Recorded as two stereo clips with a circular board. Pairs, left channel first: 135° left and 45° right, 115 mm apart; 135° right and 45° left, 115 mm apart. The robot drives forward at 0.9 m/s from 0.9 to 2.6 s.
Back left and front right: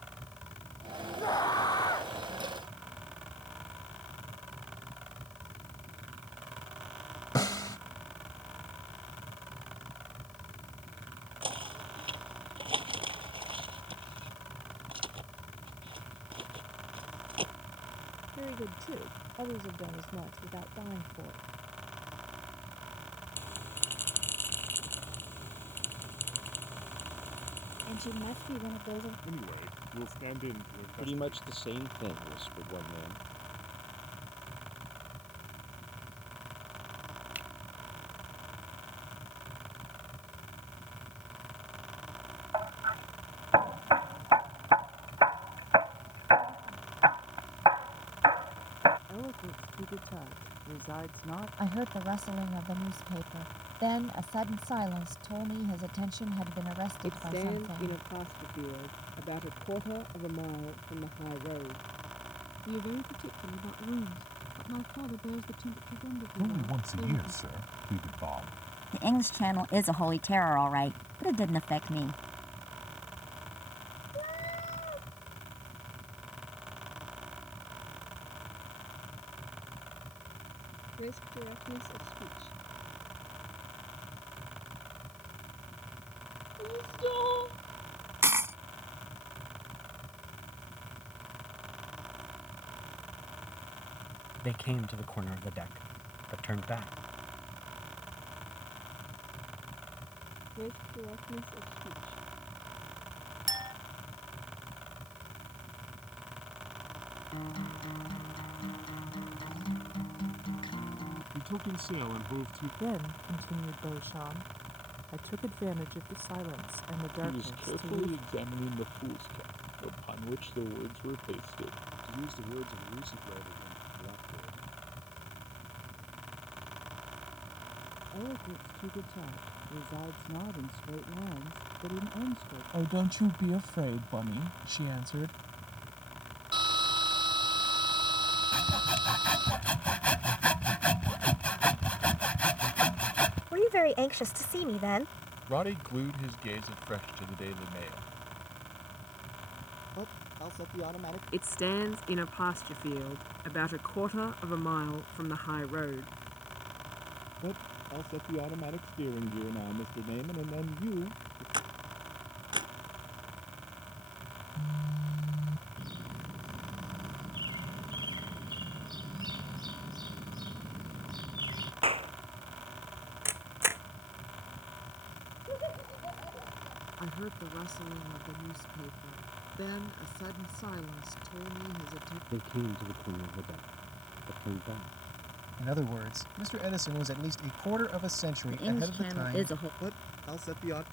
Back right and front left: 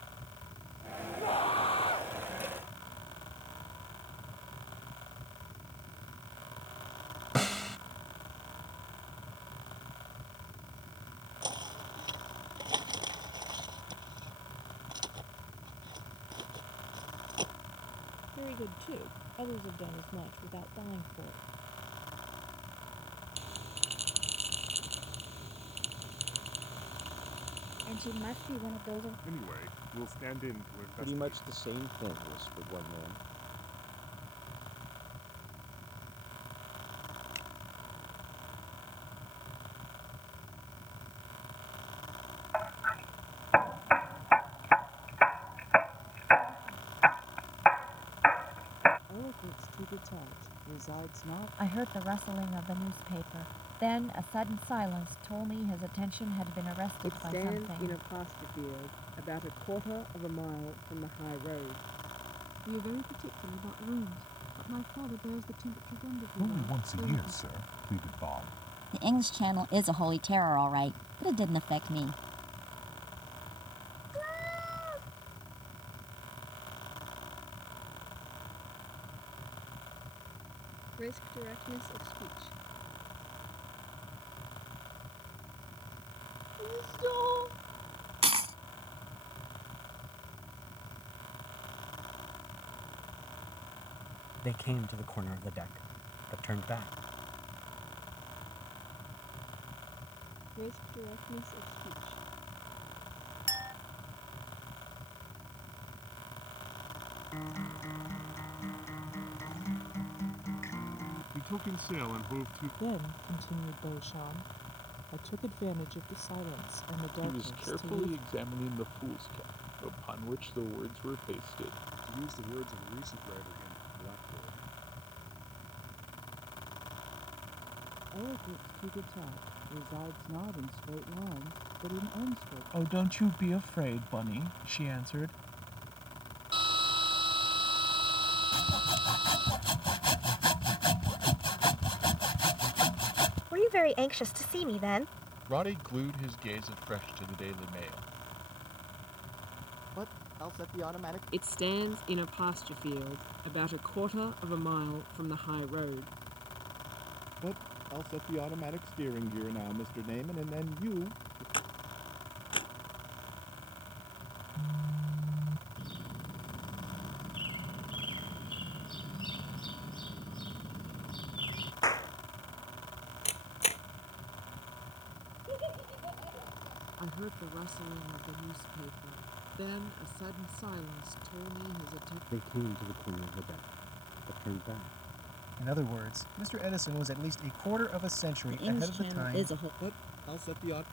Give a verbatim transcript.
Very good too. Others have done as much without dying for it. And she must be one of those of... Anyway, we'll stand in. Pretty much the same thing, whispered one man. Eloquence to the touch resides not... I heard the rustling of the newspaper. Then a sudden silence told me his attention had been arrested by something. It stands in a pasture field, about a quarter of a mile from the high road. We are very particular about rooms, but my father bears the temperature wonderfully. Only once a so year, sir, pleaded Bob. The English Channel is a holy terror, all right, but it didn't affect me. Brisk directness of speech. They came to the corner of the deck, but turned back. Brisk directness of speech. We took in sail and hove to... Then, continued Beauchamp, I took advantage of the silence and the darkness. He was carefully examining the fool's cap, upon which the words were pasted. To use the words of a recent writer in Blackboard. Eloquence to the touch resides not in straight lines, but in unstraight. Oh, don't you be afraid, Bunny, she answered. Were you very anxious to see me then? Roddy glued his gaze afresh to the Daily Mail. What? I'll set the automatic. It stands in a pasture field, about a quarter of a mile from the high road. But I'll set the automatic steering gear now, Mister Damon, and then you... I heard the rustling of the newspaper. Then a sudden silence told me his attention... They came to the corner of the deck, but turned back. In other words, Mister Edison was at least a quarter of a century ahead of the time. Is a what? I'll set the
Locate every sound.
1.2 s a scream: 170° right
7.3 s a snare drum: 135° left
11.4 s knocking: 5° right
18.4 s a woman speaking: 105° right
23.4 s a bell: 65° left
27.9 s a woman speaking: 120° left
29.2 s a man speaking: 160° left
31.0 s a man speaking: 100° left
37.4 s a finger snap: 10° left
42.5 s hammering: 55° right
49.1 s a woman speaking: 150° right
51.6 s a woman speaking: 25° right
57.0 s a woman speaking: 165° left
62.7 s a woman speaking: 100° left
66.4 s a man speaking: 90° right
68.9 s a woman speaking: 70° left
74.1 s a cat meowing: 130° left
81.0 s a woman speaking: 130° left
86.6 s crying: 105° left
88.2 s a dropped coin: 20° left
94.4 s a man speaking: 170° right
100.6 s a woman speaking: 150° right
103.5 s a clink: 10° right
107.3 s a guitar: 165° left
111.3 s a man speaking: 30° right
112.8 s a woman speaking: 115° right
117.2 s a man speaking: 140° left
122.0 s a man speaking: 15° right
128.1 s a woman speaking: 100° left
132.7 s a woman speaking: 60° right
136.5 s a drill: straight ahead
138.5 s sawing: 150° right
143.5 s a woman speaking: 155° left
145.5 s a man speaking: 100° left
149.9 s a man speaking: 125° left
151.3 s a woman speaking: 70° left
157.4 s a man speaking: 140° left
161.5 s a camera shutter: 90° right
164.4 s a phone buzzing: 105° left
165.8 s a bird: 95° right
171.8 s a clap: 80° right
173.2 s a camera shutter: 115° right
175.5 s laughter: 80° left
177.0 s a woman speaking: 85° left
182.3 s a man speaking: 80° right
185.6 s a man speaking: 5° right
188.5 s a woman speaking: 60° left
189.8 s a man speaking: 165° right